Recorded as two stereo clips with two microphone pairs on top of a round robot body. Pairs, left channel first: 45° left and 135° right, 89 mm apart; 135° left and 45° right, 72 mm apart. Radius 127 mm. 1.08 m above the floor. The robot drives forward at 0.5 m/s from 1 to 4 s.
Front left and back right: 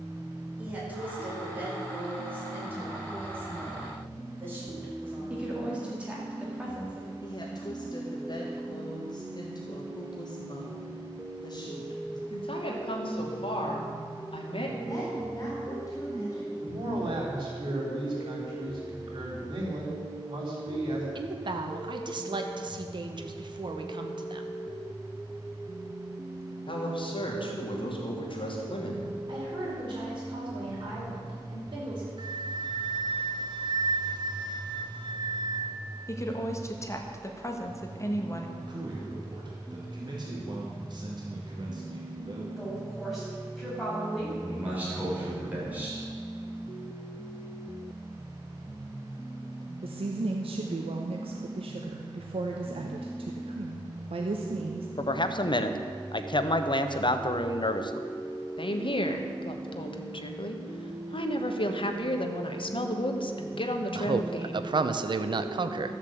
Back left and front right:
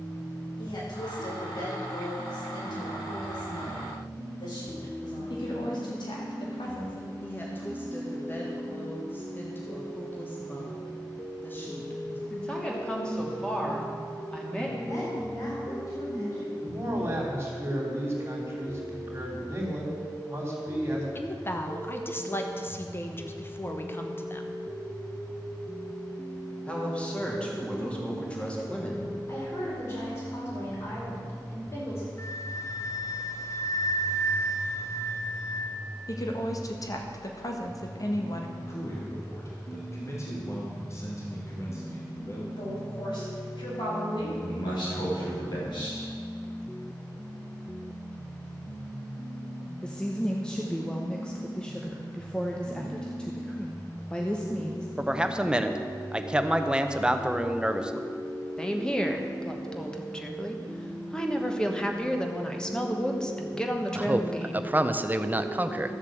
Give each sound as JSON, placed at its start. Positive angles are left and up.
{"t": 0.6, "sound": "a woman speaking", "azimuth_deg": 150, "distance_m": 4.5}
{"t": 5.3, "sound": "a woman speaking", "azimuth_deg": 145, "distance_m": 2.0}
{"t": 7.2, "sound": "a woman speaking", "azimuth_deg": 75, "distance_m": 1.7}
{"t": 12.3, "sound": "a woman speaking", "azimuth_deg": 60, "distance_m": 2.5}
{"t": 14.8, "sound": "a woman speaking", "azimuth_deg": 95, "distance_m": 4.5}
{"t": 16.6, "sound": "a man speaking", "azimuth_deg": -100, "distance_m": 3.5}
{"t": 21.1, "sound": "a woman speaking", "azimuth_deg": -165, "distance_m": 1.4}
{"t": 26.7, "sound": "a man speaking", "azimuth_deg": 60, "distance_m": 2.5}
{"t": 29.3, "sound": "a woman speaking", "azimuth_deg": -175, "distance_m": 5.0}
{"t": 32.2, "sound": "a flute", "azimuth_deg": -175, "distance_m": 0.8}
{"t": 36.1, "sound": "a woman speaking", "azimuth_deg": 100, "distance_m": 1.7}
{"t": 38.6, "sound": "a man speaking", "azimuth_deg": -175, "distance_m": 2.5}
{"t": 42.6, "sound": "a woman speaking", "azimuth_deg": 135, "distance_m": 6.0}
{"t": 44.4, "sound": "a man speaking", "azimuth_deg": 150, "distance_m": 5.5}
{"t": 49.8, "sound": "a woman speaking", "azimuth_deg": -145, "distance_m": 1.0}
{"t": 55.0, "sound": "a man speaking", "azimuth_deg": 30, "distance_m": 1.0}
{"t": 58.6, "sound": "a woman speaking", "azimuth_deg": 55, "distance_m": 1.2}
{"t": 64.0, "sound": "a man speaking", "azimuth_deg": -105, "distance_m": 0.8}